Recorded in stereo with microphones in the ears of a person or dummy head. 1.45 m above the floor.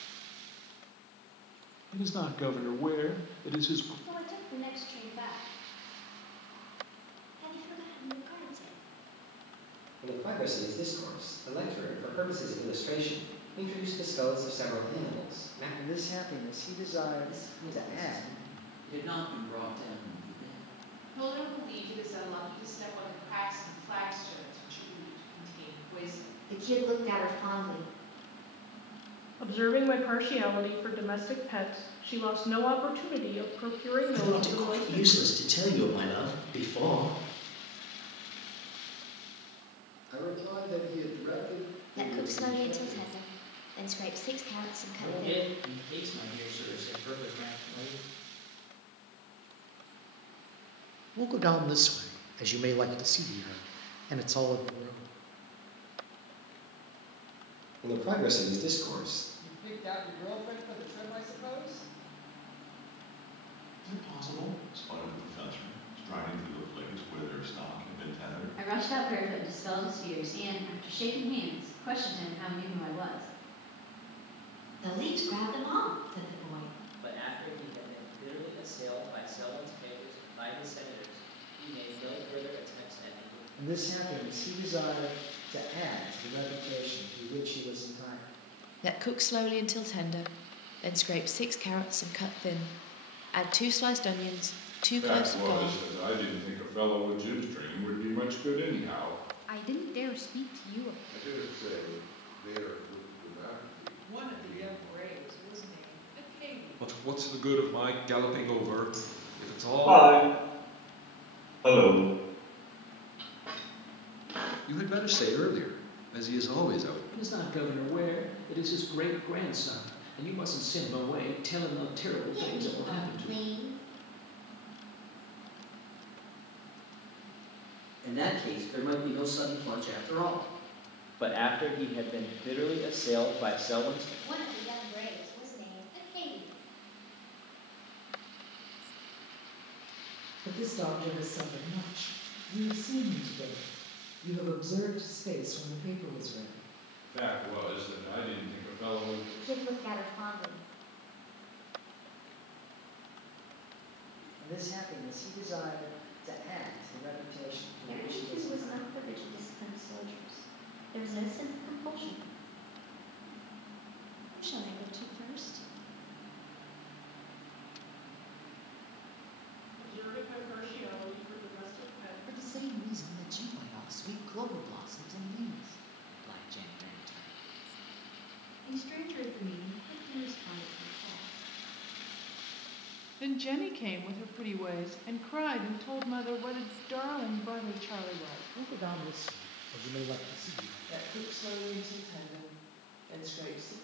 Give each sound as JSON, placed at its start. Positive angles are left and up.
{"t": 1.9, "sound": "a man speaking", "side_deg": 20, "distance_m": 0.7}
{"t": 4.1, "sound": "a woman speaking", "side_deg": 25, "distance_m": 2.0}
{"t": 7.4, "sound": "a woman speaking", "side_deg": -40, "distance_m": 1.9}
{"t": 10.0, "sound": "a man speaking", "side_deg": -40, "distance_m": 2.5}
{"t": 15.8, "sound": "a man speaking", "side_deg": 45, "distance_m": 0.8}
{"t": 17.3, "sound": "a woman speaking", "side_deg": -75, "distance_m": 3.0}
{"t": 21.1, "sound": "a woman speaking", "side_deg": -75, "distance_m": 3.0}
{"t": 26.5, "sound": "a woman speaking", "side_deg": -75, "distance_m": 2.5}
{"t": 29.4, "sound": "a woman speaking", "side_deg": 20, "distance_m": 0.9}
{"t": 34.1, "sound": "a man speaking", "side_deg": 40, "distance_m": 1.7}
{"t": 40.1, "sound": "a man speaking", "side_deg": -80, "distance_m": 3.0}
{"t": 42.0, "sound": "a woman speaking", "side_deg": 55, "distance_m": 0.9}
{"t": 45.0, "sound": "a man speaking", "side_deg": -85, "distance_m": 3.0}
{"t": 51.2, "sound": "a man speaking", "side_deg": -60, "distance_m": 0.6}
{"t": 57.8, "sound": "a man speaking", "side_deg": -25, "distance_m": 1.7}
{"t": 59.4, "sound": "a woman speaking", "side_deg": 20, "distance_m": 1.6}
{"t": 63.8, "sound": "a man speaking", "side_deg": 0, "distance_m": 3.5}
{"t": 68.6, "sound": "a woman speaking", "side_deg": 0, "distance_m": 3.0}
{"t": 74.8, "sound": "a woman speaking", "side_deg": -50, "distance_m": 4.0}
{"t": 77.0, "sound": "a man speaking", "side_deg": -75, "distance_m": 1.7}
{"t": 83.6, "sound": "a man speaking", "side_deg": -40, "distance_m": 1.1}
{"t": 88.8, "sound": "a woman speaking", "side_deg": 50, "distance_m": 0.5}
{"t": 94.9, "sound": "a man speaking", "side_deg": -30, "distance_m": 1.9}
{"t": 99.5, "sound": "a woman speaking", "side_deg": 60, "distance_m": 0.7}
{"t": 101.1, "sound": "a man speaking", "side_deg": -65, "distance_m": 2.0}
{"t": 104.0, "sound": "a woman speaking", "side_deg": -50, "distance_m": 1.5}
{"t": 106.8, "sound": "a man speaking", "side_deg": -75, "distance_m": 1.0}
{"t": 108.9, "sound": "laughter", "side_deg": -5, "distance_m": 2.5}
{"t": 113.2, "sound": "a squeak", "side_deg": -10, "distance_m": 0.6}
{"t": 114.7, "sound": "a man speaking", "side_deg": 70, "distance_m": 0.8}
{"t": 117.1, "sound": "a man speaking", "side_deg": 60, "distance_m": 1.1}
{"t": 122.3, "sound": "a woman speaking", "side_deg": -40, "distance_m": 2.5}
{"t": 128.0, "sound": "a man speaking", "side_deg": -80, "distance_m": 2.5}
{"t": 131.2, "sound": "a man speaking", "side_deg": 10, "distance_m": 1.1}
{"t": 134.2, "sound": "a woman speaking", "side_deg": 20, "distance_m": 2.5}
{"t": 140.4, "sound": "a woman speaking", "side_deg": -35, "distance_m": 1.6}
{"t": 147.0, "sound": "a man speaking", "side_deg": -45, "distance_m": 2.0}
{"t": 149.3, "sound": "a woman speaking", "side_deg": -10, "distance_m": 1.7}
{"t": 154.4, "sound": "a man speaking", "side_deg": -10, "distance_m": 1.6}
{"t": 157.9, "sound": "a woman speaking", "side_deg": -25, "distance_m": 1.4}
{"t": 164.3, "sound": "a woman speaking", "side_deg": -50, "distance_m": 1.5}
{"t": 169.8, "sound": "a woman speaking", "side_deg": -70, "distance_m": 3.5}
{"t": 172.3, "sound": "a man speaking", "side_deg": -20, "distance_m": 1.2}
{"t": 178.7, "sound": "a woman speaking", "side_deg": 80, "distance_m": 1.2}
{"t": 183.2, "sound": "a woman speaking", "side_deg": 0, "distance_m": 0.8}
{"t": 188.6, "sound": "a man speaking", "side_deg": -45, "distance_m": 0.6}
{"t": 190.9, "sound": "a woman speaking", "side_deg": -35, "distance_m": 2.0}